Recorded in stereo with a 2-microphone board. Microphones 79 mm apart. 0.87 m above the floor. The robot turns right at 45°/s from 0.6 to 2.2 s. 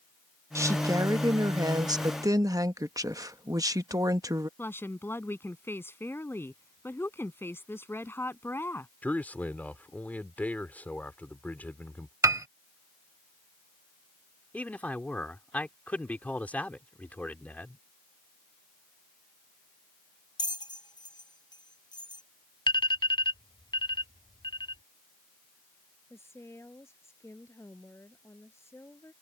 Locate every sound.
0.6 s a woman speaking: 130° right; by 4.5 s 60° right
4.6 s a woman speaking: 30° left (ahead or behind)
9.0 s a man speaking: 20° left (ahead or behind)
12.2 s a piano: 40° right (ahead or behind)
14.5 s a man speaking: 20° left (ahead or behind)
20.4 s a bell: 65° left (ahead or behind)
22.7 s an alarm: 75° left (ahead or behind)
26.1 s a woman speaking: 30° left (ahead or behind)